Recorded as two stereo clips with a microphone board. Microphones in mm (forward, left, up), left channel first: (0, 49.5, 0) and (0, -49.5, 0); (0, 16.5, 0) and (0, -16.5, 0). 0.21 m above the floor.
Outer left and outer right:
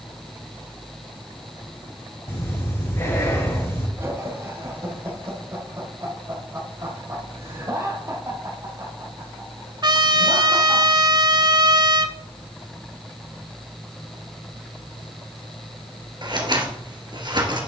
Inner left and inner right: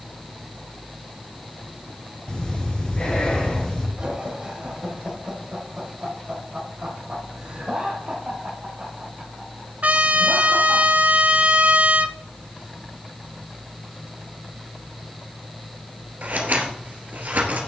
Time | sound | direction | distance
2.3 | breathing | 30° left (ahead or behind) | 3.5 m
4.0 | laughter | 35° right (ahead or behind) | 5.5 m
9.8 | a trumpet | 50° right (ahead or behind) | 0.8 m
16.2 | scissors | 50° right (ahead or behind) | 2.5 m